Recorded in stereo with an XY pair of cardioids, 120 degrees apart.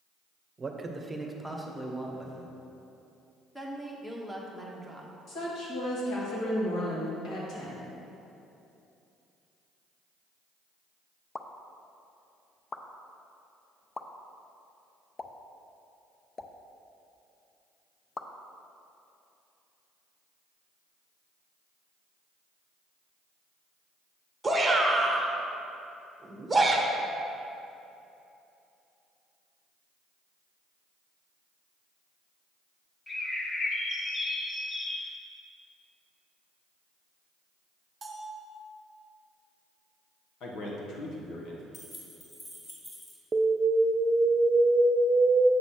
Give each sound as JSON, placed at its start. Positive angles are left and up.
{"t": 0.6, "sound": "a man speaking", "azimuth_deg": -30, "distance_m": 1.0}
{"t": 3.5, "sound": "a woman speaking", "azimuth_deg": 5, "distance_m": 1.4}
{"t": 5.3, "sound": "a woman speaking", "azimuth_deg": 65, "distance_m": 3.0}
{"t": 11.3, "sound": "a pop", "azimuth_deg": 25, "distance_m": 0.5}
{"t": 24.4, "sound": "a shout", "azimuth_deg": -10, "distance_m": 1.4}
{"t": 33.1, "sound": "a bird", "azimuth_deg": 25, "distance_m": 0.8}
{"t": 38.0, "sound": "a bell", "azimuth_deg": -25, "distance_m": 1.0}
{"t": 40.4, "sound": "a man speaking", "azimuth_deg": 60, "distance_m": 1.8}
{"t": 41.7, "sound": "keys jangling", "azimuth_deg": 20, "distance_m": 2.0}
{"t": 43.3, "sound": "an alarm", "azimuth_deg": -30, "distance_m": 0.5}